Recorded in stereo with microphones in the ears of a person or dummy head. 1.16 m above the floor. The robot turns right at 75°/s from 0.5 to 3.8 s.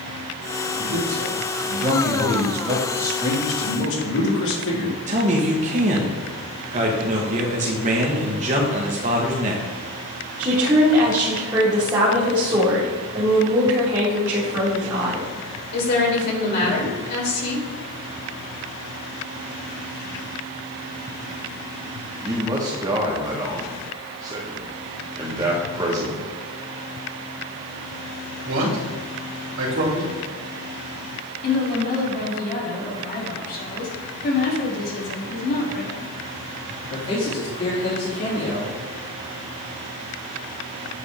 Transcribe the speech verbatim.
Johnny Williams left the strangest and most ludicrous figure. Tell me if you can, cried Pinocchio as he ran and jumped on his father's neck. She turned as she heard the sound of his sword and removed her handkerchief from his eye. Is there anything the matter? Asked he. You must die, madame, said he, and that presently. What? I grumbled. In the Lamella Branchiata of bivalve shells, her natural diseasing is not rare. Her face is as clear as a cameo.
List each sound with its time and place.
0.8 s a man speaking: 150° right, 1.8 m; by 5.0 s 75° left, 1.8 m
5.1 s a man speaking: 35° right (ahead or behind), 1.3 m
10.4 s a woman speaking: 20° right (ahead or behind), 1.5 m
15.7 s a woman speaking: 60° left (ahead or behind), 2.5 m
22.2 s a man speaking: 20° right (ahead or behind), 1.4 m
28.4 s a man speaking: 65° right (ahead or behind), 2.5 m
31.4 s a woman speaking: 55° left (ahead or behind), 2.5 m
36.9 s a man speaking: 70° left (ahead or behind), 2.5 m